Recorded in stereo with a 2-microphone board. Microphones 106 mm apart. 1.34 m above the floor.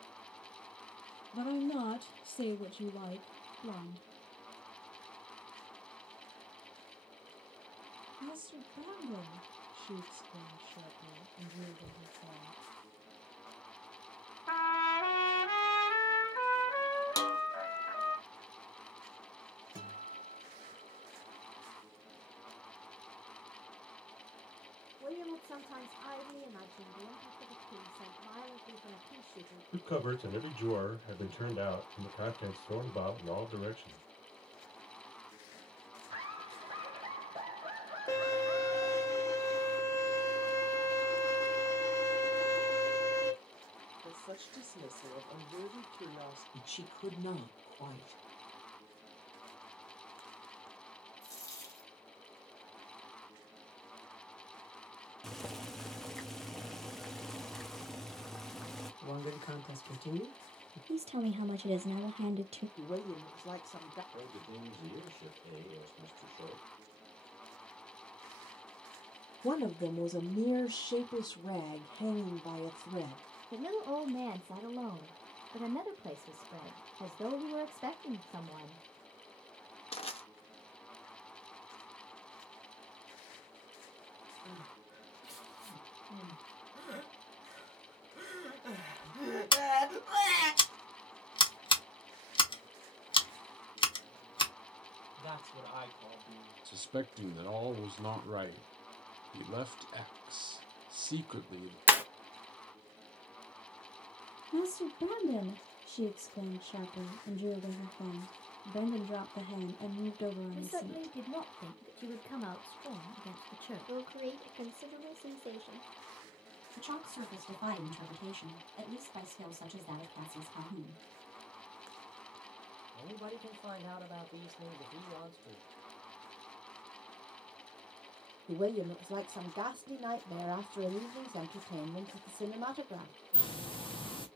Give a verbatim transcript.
But I'm not, say what you like, blind. Master Brandon, she exclaimed sharply and reeled in her chair. William would sometimes idly imagine the impact of a key sent violently from a pea shooter. The cupboards and every drawer had been turned out and the contents thrown about in all directions. With such dismissal of unworthy curiosity, she could not quite. Longer the contest continue? Please tell me how much it is and I will hand it to you. William looks like some guy. Oh, the Dame's leadership, eh, Mister Sharp. One of them was a mere shapeless rag hanging by a thread. The little old man sat alone, but another place was spread, as though he were expecting someone. That's what I call being. Suspecting that all was not right, he left X secretly. Master Brandon, she exclaimed sharply and drew away her phone. Brandon dropped the hand and moved over on his seat. I certainly did not think that you would come out strong against the church. It will create a considerable sensation. The chalk surface defied interpretation, at least by skills such as that of Cassius Calhoun. Anybody can find out about these things if he wants to. William looks like some ghastly nightmare after an evening's entertainment at the cinematograph.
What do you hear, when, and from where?
1.3 s a woman speaking: 55° left (ahead or behind), 0.7 m
8.2 s a woman speaking: 55° right (ahead or behind), 0.8 m
11.8 s a cupboard door: 40° right (ahead or behind), 1.7 m
14.5 s a trumpet: 30° left (ahead or behind), 1.5 m
17.2 s a snare drum: 35° left (ahead or behind), 0.5 m
19.8 s a guitar: 35° right (ahead or behind), 1.8 m
25.0 s a woman speaking: 10° right (ahead or behind), 0.7 m
29.7 s a man speaking: 65° left (ahead or behind), 1.3 m
36.1 s laughter: 60° right (ahead or behind), 0.8 m
38.1 s a violin: 30° left (ahead or behind), 0.7 m
44.0 s a woman speaking: 60° right (ahead or behind), 1.2 m
46.5 s a woman speaking: 85° left, 1.1 m
51.2 s a dropped coin: 30° left (ahead or behind), 1.1 m
55.2 s boiling: 5° left (ahead or behind), 0.5 m
59.0 s a man speaking: 65° left (ahead or behind), 1.3 m
60.9 s a woman speaking: 80° right, 0.7 m
62.8 s a woman speaking: 30° left (ahead or behind), 0.7 m
64.1 s a man speaking: 70° right (ahead or behind), 1.4 m
69.4 s a woman speaking: 40° left (ahead or behind), 0.8 m
73.5 s a woman speaking: 25° right (ahead or behind), 0.6 m
79.9 s crushing: 70° left (ahead or behind), 0.8 m
84.5 s crying: centre (ahead or behind), 1.4 m
89.5 s scissors: 50° left (ahead or behind), 0.9 m
95.2 s a man speaking: 70° right (ahead or behind), 1.4 m
96.7 s a man speaking: 50° right (ahead or behind), 0.6 m
101.9 s breaking glass: 20° right (ahead or behind), 0.6 m
104.5 s a woman speaking: 50° left (ahead or behind), 0.8 m
110.5 s a woman speaking: 15° left (ahead or behind), 0.8 m
113.9 s a woman speaking: 75° right (ahead or behind), 0.7 m
116.8 s a woman speaking: 65° right (ahead or behind), 2.0 m
122.9 s a man speaking: 40° right (ahead or behind), 0.9 m
128.5 s a woman speaking: 45° right (ahead or behind), 0.7 m
133.3 s a hiss: 55° left (ahead or behind), 0.7 m